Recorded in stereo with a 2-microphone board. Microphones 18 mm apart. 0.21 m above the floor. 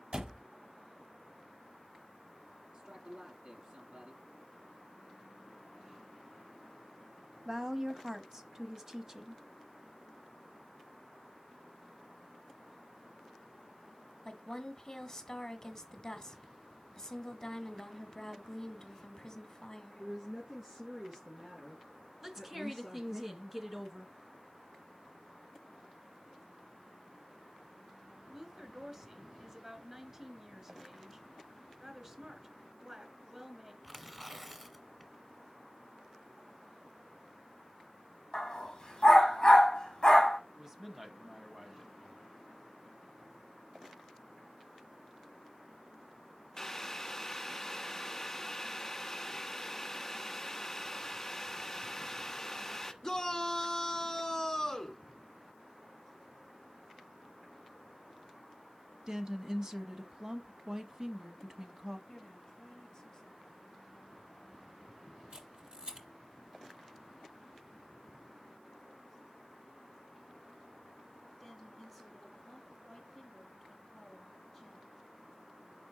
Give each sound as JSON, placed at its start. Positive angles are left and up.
{"t": 0.1, "sound": "a door slam", "side_deg": -45, "distance_m": 0.9}
{"t": 2.7, "sound": "a man speaking", "side_deg": -70, "distance_m": 6.5}
{"t": 7.5, "sound": "a woman speaking", "side_deg": -25, "distance_m": 1.3}
{"t": 14.2, "sound": "a woman speaking", "side_deg": 35, "distance_m": 1.5}
{"t": 20.0, "sound": "a woman speaking", "side_deg": -15, "distance_m": 2.5}
{"t": 22.2, "sound": "a woman speaking", "side_deg": -15, "distance_m": 2.0}
{"t": 28.3, "sound": "a woman speaking", "side_deg": -30, "distance_m": 2.5}
{"t": 33.8, "sound": "tearing paper", "side_deg": -10, "distance_m": 1.4}
{"t": 38.3, "sound": "a dog barking", "side_deg": 40, "distance_m": 3.5}
{"t": 40.6, "sound": "a man speaking", "side_deg": -15, "distance_m": 1.2}
{"t": 46.6, "sound": "boiling", "side_deg": 25, "distance_m": 0.9}
{"t": 53.0, "sound": "a shout", "side_deg": 25, "distance_m": 1.9}
{"t": 59.1, "sound": "a woman speaking", "side_deg": -30, "distance_m": 1.3}
{"t": 62.1, "sound": "a woman speaking", "side_deg": 30, "distance_m": 4.5}
{"t": 65.3, "sound": "a camera shutter", "side_deg": -65, "distance_m": 6.5}
{"t": 71.4, "sound": "a woman speaking", "side_deg": 0, "distance_m": 5.5}